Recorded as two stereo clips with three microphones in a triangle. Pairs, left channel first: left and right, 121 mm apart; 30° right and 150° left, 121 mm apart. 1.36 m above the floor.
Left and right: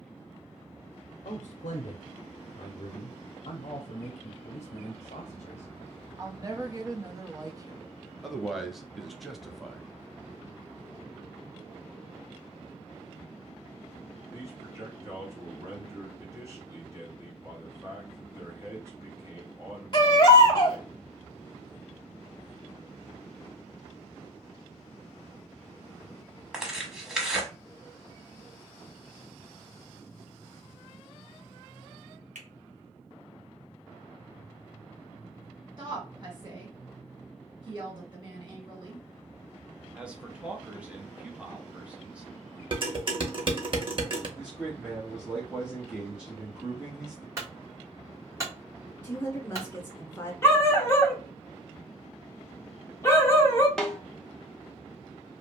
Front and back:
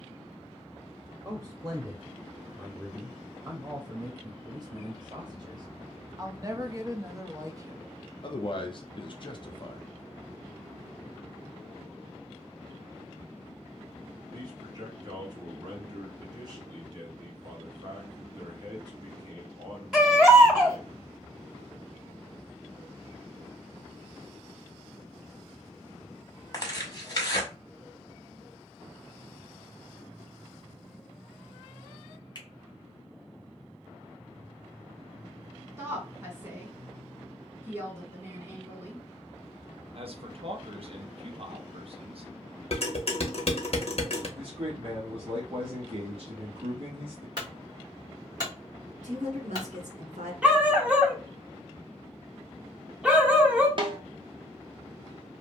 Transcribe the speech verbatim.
Oh, splendid. I'm Ruby. I'm all for making policemen into sausages. I'll never get another like you. Otherwise, it is justified. These projectiles were rendered additionally deadly by the fact that their heads became automatic. Stop, I say, he yelled at the man angrily. As for talkers and futile persons, this great man was likewise engaged in improving his two hundred muskets and five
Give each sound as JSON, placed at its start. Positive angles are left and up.
{"t": 1.2, "sound": "a man speaking", "azimuth_deg": 80, "distance_m": 0.6}
{"t": 3.5, "sound": "a man speaking", "azimuth_deg": 100, "distance_m": 0.6}
{"t": 6.2, "sound": "a woman speaking", "azimuth_deg": -150, "distance_m": 0.6}
{"t": 8.2, "sound": "a man speaking", "azimuth_deg": 0, "distance_m": 0.6}
{"t": 14.3, "sound": "a man speaking", "azimuth_deg": -155, "distance_m": 1.3}
{"t": 19.9, "sound": "a baby crying", "azimuth_deg": 65, "distance_m": 0.9}
{"t": 26.5, "sound": "tearing paper", "azimuth_deg": -10, "distance_m": 1.0}
{"t": 32.4, "sound": "a finger snap", "azimuth_deg": -80, "distance_m": 0.9}
{"t": 35.8, "sound": "a woman speaking", "azimuth_deg": -145, "distance_m": 1.9}
{"t": 40.0, "sound": "a man speaking", "azimuth_deg": -170, "distance_m": 0.6}
{"t": 42.7, "sound": "dishes clattering", "azimuth_deg": -50, "distance_m": 0.8}
{"t": 44.4, "sound": "a man speaking", "azimuth_deg": -170, "distance_m": 0.8}
{"t": 47.4, "sound": "a clunk", "azimuth_deg": -155, "distance_m": 1.6}
{"t": 49.0, "sound": "a woman speaking", "azimuth_deg": 160, "distance_m": 1.5}
{"t": 50.4, "sound": "a dog barking", "azimuth_deg": 90, "distance_m": 0.7}
{"t": 53.8, "sound": "a snare drum", "azimuth_deg": 170, "distance_m": 0.7}